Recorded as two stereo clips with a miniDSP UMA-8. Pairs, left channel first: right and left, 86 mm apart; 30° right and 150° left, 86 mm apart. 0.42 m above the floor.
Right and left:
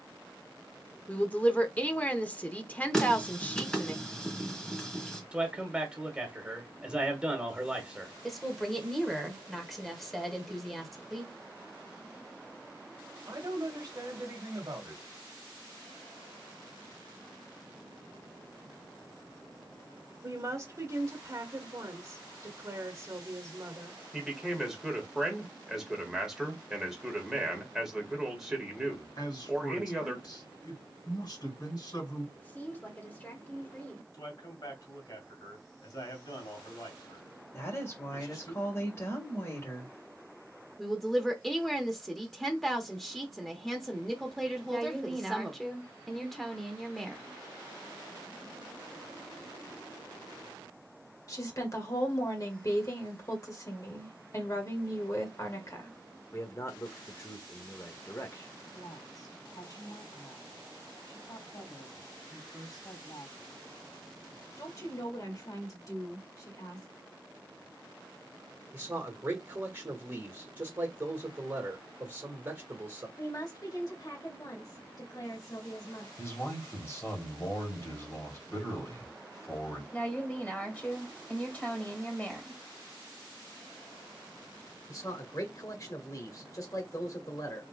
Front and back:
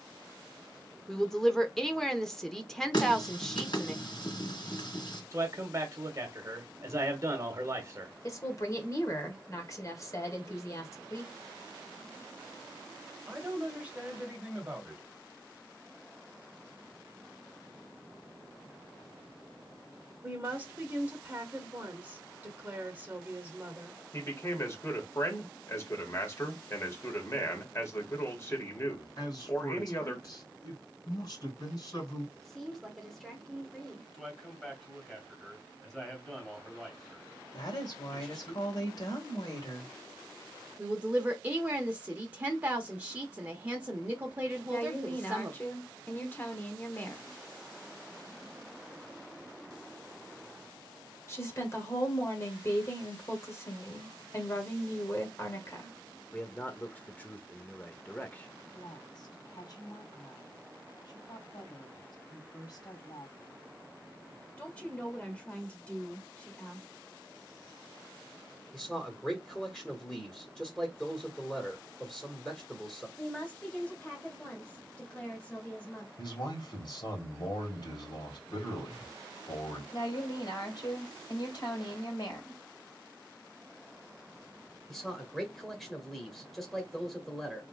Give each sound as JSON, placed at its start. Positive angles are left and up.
{"t": 1.1, "sound": "a woman speaking", "azimuth_deg": -105, "distance_m": 0.7}
{"t": 2.9, "sound": "a running tap", "azimuth_deg": -10, "distance_m": 1.7}
{"t": 5.3, "sound": "a man speaking", "azimuth_deg": 160, "distance_m": 1.2}
{"t": 8.2, "sound": "a woman speaking", "azimuth_deg": -5, "distance_m": 1.4}
{"t": 13.3, "sound": "a woman speaking", "azimuth_deg": 80, "distance_m": 1.6}
{"t": 20.2, "sound": "a woman speaking", "azimuth_deg": 95, "distance_m": 1.4}
{"t": 24.1, "sound": "a man speaking", "azimuth_deg": 10, "distance_m": 1.8}
{"t": 29.2, "sound": "a man speaking", "azimuth_deg": -65, "distance_m": 3.0}
{"t": 32.4, "sound": "a woman speaking", "azimuth_deg": -115, "distance_m": 1.4}
{"t": 34.1, "sound": "a man speaking", "azimuth_deg": -115, "distance_m": 2.5}
{"t": 37.5, "sound": "a woman speaking", "azimuth_deg": -45, "distance_m": 2.0}
{"t": 40.8, "sound": "a woman speaking", "azimuth_deg": -170, "distance_m": 0.8}
{"t": 44.7, "sound": "a woman speaking", "azimuth_deg": -5, "distance_m": 0.8}
{"t": 51.3, "sound": "a woman speaking", "azimuth_deg": -70, "distance_m": 1.7}
{"t": 56.3, "sound": "a man speaking", "azimuth_deg": -85, "distance_m": 0.9}
{"t": 58.6, "sound": "a woman speaking", "azimuth_deg": -55, "distance_m": 3.0}
{"t": 64.6, "sound": "a woman speaking", "azimuth_deg": -100, "distance_m": 1.5}
{"t": 68.7, "sound": "a man speaking", "azimuth_deg": 45, "distance_m": 1.6}
{"t": 73.2, "sound": "a woman speaking", "azimuth_deg": -100, "distance_m": 1.5}
{"t": 76.2, "sound": "a man speaking", "azimuth_deg": -35, "distance_m": 2.0}
{"t": 79.9, "sound": "a woman speaking", "azimuth_deg": -20, "distance_m": 2.0}
{"t": 84.9, "sound": "a man speaking", "azimuth_deg": -115, "distance_m": 1.5}